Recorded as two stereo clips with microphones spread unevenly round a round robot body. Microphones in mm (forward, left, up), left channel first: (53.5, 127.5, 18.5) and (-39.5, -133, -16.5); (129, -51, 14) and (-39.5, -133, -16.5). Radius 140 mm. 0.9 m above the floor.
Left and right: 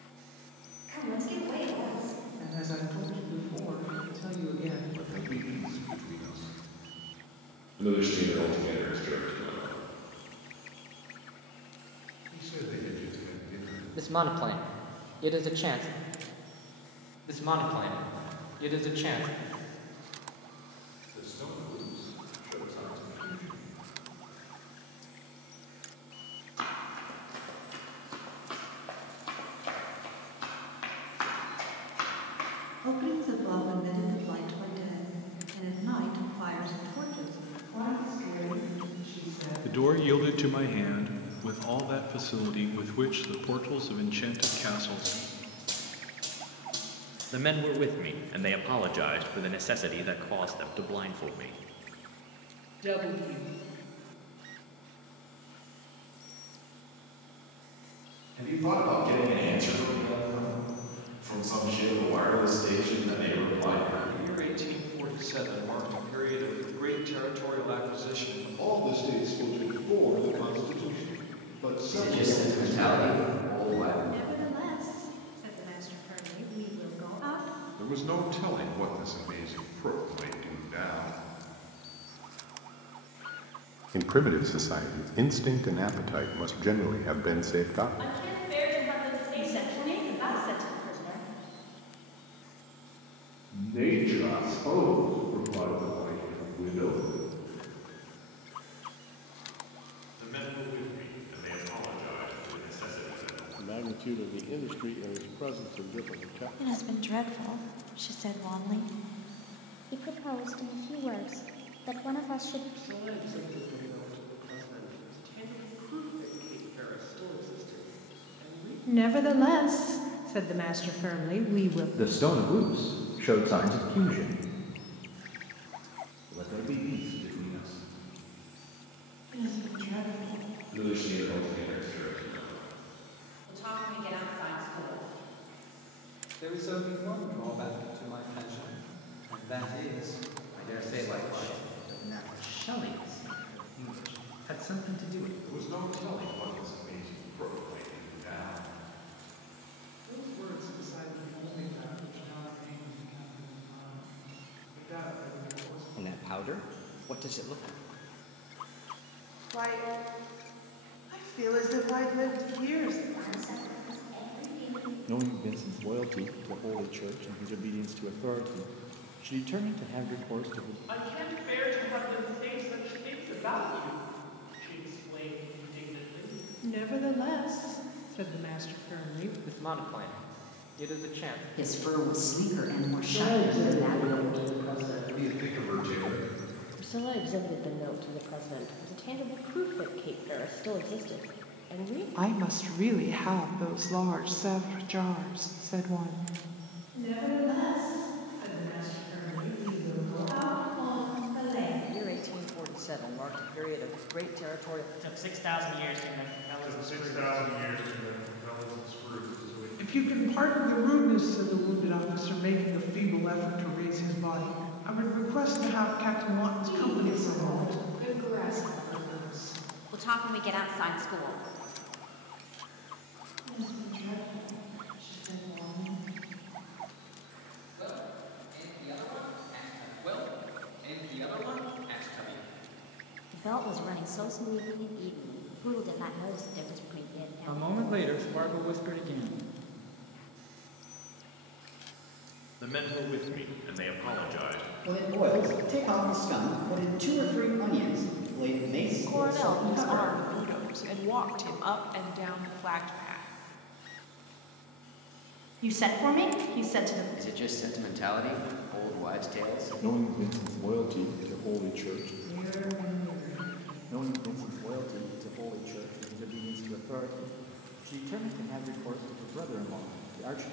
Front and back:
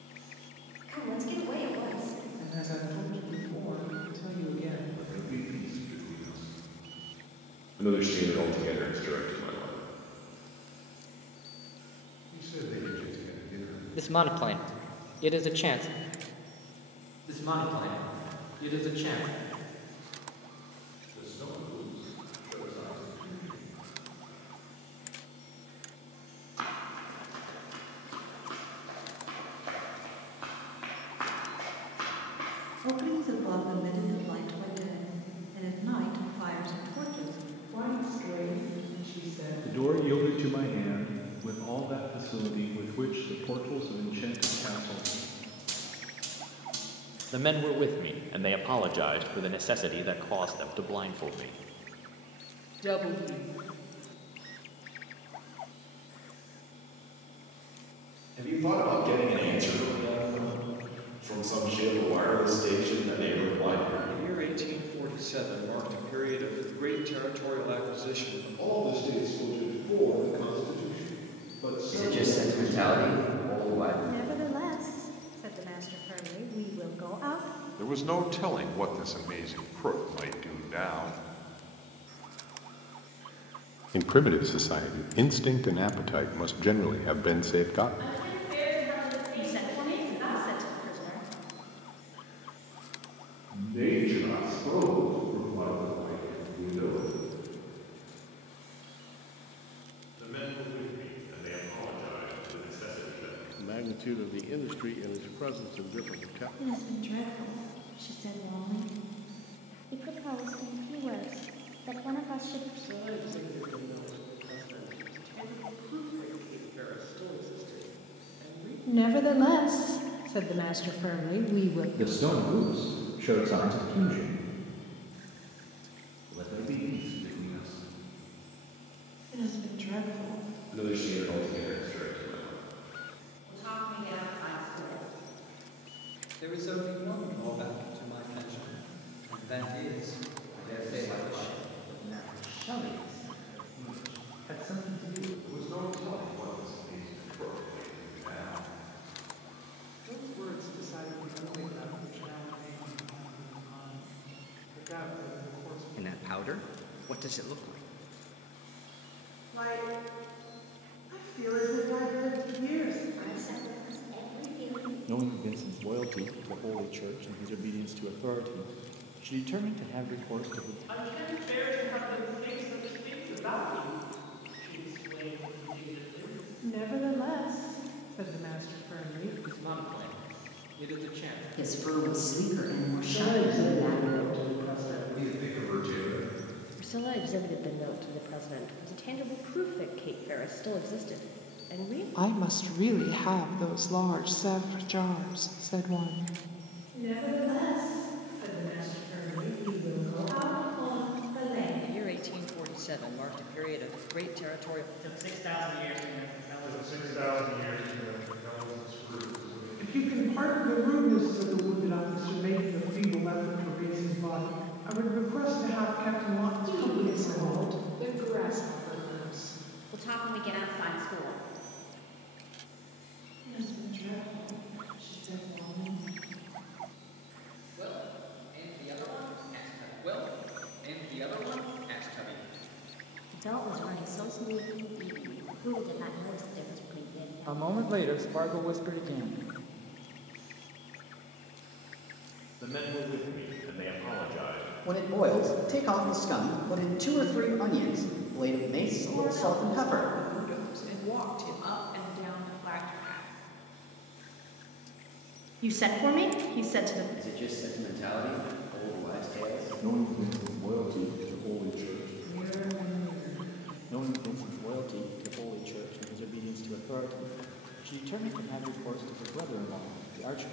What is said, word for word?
God, let's get away at once. And as I've told you before, I tell you again, There'll be peace between us. Another standard altogether is directing my life. He said they could get together here. Miss Moneyplain, it is a chance. Miss Moneyplain, it is a chance. The stones show signs of changing. Openings above emitted the light by day, and at night fires and torches. Quite strange, she said. The door yielded to my hand with all that facility with which the portals of enchanted castles. The men were with me, and they apologized for the necessity that caused them to blindfold me. Double peace. Have you thought about getting an answer from them, from, from some ship or wireless station that may reply? The year eighteen forty-seven marked a period of great territorial acquisition. All the states voted for the Constitution. But is it just sentimentality? All Latin. Nevertheless, said the master firmly, we will go out. There was no telling what this amazing crook might do now. In primitive society, instinct and appetite must generally have been safeguarded. I can't bear to have this. You sent for me? I sent to the prisoner. Nature, I suppose, replied the white-haired widow. The men were with me, and they apologized for the necessity that the magnitude of the industry and its presence in different attacks. It has been dreadful, she said wanly. He proposed in a few words that one of us should. Besides exhibiting those husbands, tangible proof that Cape Ferris still existed. And we... Nevertheless, said the master firmly, we will. The stone roofs showed signs of fusion. Let there be peace between us. It has been dreadful. Another standard altogether is directing my life. We'll talk when we get out of fine school. There is only one drawback to my pension, and that is, I dare say, like life, that now Shelley's English had something to do with it. There was no telling what this amazing crook might do now. Those words decided the only doubt which now remained in his mind. The doubt whether the course. In that powder, what does it look like? Why, I feel as if I've lived years. I'm so because every feeling. Knowing Vincent's loyalty to the Holy Church and his obedience to authority, she determined to have recourse to his. I can't bear to have them say such things about you, she exclaimed indignantly. Nevertheless, said the master firmly, Miss Moneyplain, it is a chance. His fur was sleeker and more shiny than that note to the president. What do you think of her, Taylor? Priscilla exhibited the note to the president as a tangible proof that Cape Ferris still existed. And we? I must really have those large Sèvres jars, said one. Nevertheless, said the master firmly, we will go out on the lake. The year eighteen forty-seven marked a period of great territorial. It took six thousand years to invent the telescope. It took six thousand years to invent the telescope. If you can pardon the rudeness, said the wounded officer, making a feeble effort to raise his body, I would request to have Captain Lawton's company for a moment. The grasshopper lives. We'll talk when we get outside school. It has been dreadful, she said warmly. Well, and the other one? asked Tubby. Well, and the other one? asked Tubby. The belt was running so smoothly and evenly, Poodle did not notice the difference between it and a moment later, Sparkle whispered again. The men were with me, and they apologized. When it boils, take off the scum, put in two or three onions, a blade of mace, salt and pepper. And walked him up and down the flagged path. You sent for me? He said to them. Is it just sentimentality? Old wives' tales? Knowing Vincent's loyalty to the Holy Church. Nearer and nearer. Knowing Vincent's loyalty to the Holy Church and his obedience to authority, she determined to have recourse to her brother-in-law, the Archbishop.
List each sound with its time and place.
0.9 s a woman speaking: 50° right, 4 m
2.4 s a woman speaking: 20° right, 2.5 m
4.9 s a man speaking: 165° left, 1.8 m
7.8 s a man speaking: 55° right, 1.2 m
12.3 s a man speaking: 30° left, 2.5 m
13.9 s a man speaking: 35° right, 0.7 m
17.3 s a man speaking: 60° left, 1.5 m
21.1 s a man speaking: 80° left, 3.5 m
26.6 s running footsteps: 160° right, 2.5 m; by 32.5 s 95° left, 3.5 m
32.8 s a woman speaking: 150° right, 1.7 m
37.7 s a woman speaking: 85° right, 4 m
39.6 s a man speaking: 110° left, 0.7 m
44.4 s a dropped coin: 175° left, 1.3 m
47.3 s a man speaking: 115° right, 0.5 m
52.8 s a woman speaking: 50° right, 1.4 m
58.4 s a man speaking: 105° right, 3 m
64.1 s a man speaking: 120° right, 1.6 m
68.6 s a man speaking: 35° left, 1.6 m
71.9 s a man speaking: 75° right, 4 m
74.0 s a woman speaking: 80° right, 1.3 m
77.8 s a man speaking: 70° right, 1.0 m
83.9 s a man speaking: 45° right, 0.5 m
88.0 s a woman speaking: 145° left, 4.5 m
89.3 s a woman speaking: straight ahead, 1.5 m
93.5 s a man speaking: 150° left, 1.7 m
100.2 s a man speaking: 55° left, 2.5 m
103.6 s a man speaking: straight ahead, 0.6 m
106.6 s a woman speaking: 90° left, 0.8 m
109.9 s a woman speaking: 155° left, 0.5 m
112.7 s a woman speaking: 145° right, 1.7 m
118.9 s a woman speaking: 30° right, 0.7 m
122.0 s a man speaking: 160° left, 0.6 m
126.3 s a man speaking: 165° right, 1.0 m
129.3 s a woman speaking: 60° right, 4 m
130.7 s a man speaking: 60° right, 2.5 m
133.5 s a woman speaking: 85° left, 4 m
136.4 s a man speaking: 10° right, 2 m
140.6 s a man speaking: 115° left, 0.9 m
145.4 s a man speaking: 120° left, 3 m
150.1 s a woman speaking: 55° right, 3 m
156.0 s a man speaking: 5° right, 0.7 m
159.5 s a woman speaking: 75° left, 1.6 m
163.2 s a woman speaking: 95° right, 3.5 m
165.1 s a man speaking: 155° right, 0.5 m
170.9 s a woman speaking: 50° left, 2.5 m
176.6 s a woman speaking: 115° left, 0.8 m
179.4 s a man speaking: 155° left, 1.0 m
181.6 s a woman speaking: 35° left, 1.2 m
183.0 s a woman speaking: 20° right, 2.5 m
185.1 s a man speaking: 165° left, 2.5 m
186.8 s a woman speaking: 5° right, 0.7 m
192.2 s a woman speaking: 40° right, 0.5 m
196.9 s a woman speaking: 110° right, 3.5 m
201.8 s a man speaking: 15° right, 0.8 m
204.9 s a man speaking: 75° left, 1.1 m
206.5 s a man speaking: 120° left, 2.5 m
209.8 s a woman speaking: 115° left, 1.4 m
216.7 s a woman speaking: 90° right, 3.5 m
219.9 s a woman speaking: 80° left, 1.0 m
223.4 s a woman speaking: 130° right, 2 m
227.8 s a man speaking: 110° right, 2.5 m
230.0 s a man speaking: 135° right, 1.8 m
233.3 s a woman speaking: 45° left, 0.8 m
237.4 s a man speaking: 105° right, 0.8 m
242.6 s a man speaking: 105° left, 1.0 m
244.8 s a man speaking: 50° right, 1.7 m
249.1 s a woman speaking: 75° left, 0.9 m
255.6 s a woman speaking: 130° right, 1.1 m
257.2 s a man speaking: 95° left, 1.2 m
259.8 s a man speaking: 145° left, 0.9 m
262.2 s a woman speaking: 10° left, 1.2 m
263.9 s a man speaking: 40° right, 1.1 m